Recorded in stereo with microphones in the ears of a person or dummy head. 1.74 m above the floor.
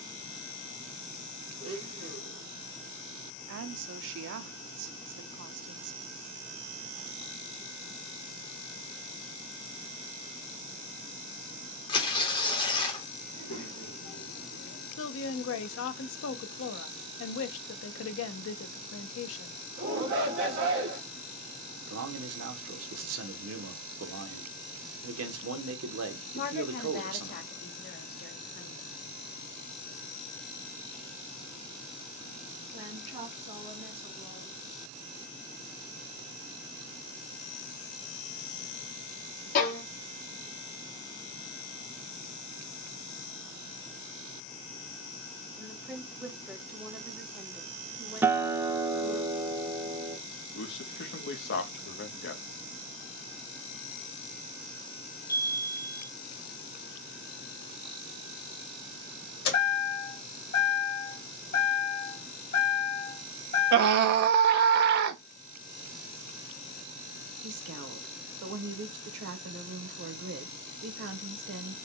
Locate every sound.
1.6 s a blender: 35° right (ahead or behind), 1.0 m
3.5 s a woman speaking: 70° right (ahead or behind), 0.5 m
11.9 s tearing paper: 25° left (ahead or behind), 0.9 m
13.3 s a child speaking: 60° left (ahead or behind), 1.3 m
15.0 s a woman speaking: 85° left, 0.6 m
19.8 s a shout: 60° right (ahead or behind), 1.4 m
21.9 s a man speaking: 90° right, 1.0 m
26.3 s a woman speaking: 45° left (ahead or behind), 0.9 m
32.7 s a woman speaking: 35° right (ahead or behind), 1.6 m
39.5 s a violin: 60° left (ahead or behind), 1.0 m
45.6 s a woman speaking: 5° right (ahead or behind), 0.9 m
48.2 s a guitar: 10° right (ahead or behind), 0.5 m
50.5 s a man speaking: 55° left (ahead or behind), 0.8 m
55.3 s a chime: 15° left (ahead or behind), 0.7 m
59.5 s a chime: 65° left (ahead or behind), 1.7 m
63.7 s a scream: 60° right (ahead or behind), 0.6 m
67.4 s a woman speaking: 60° right (ahead or behind), 1.0 m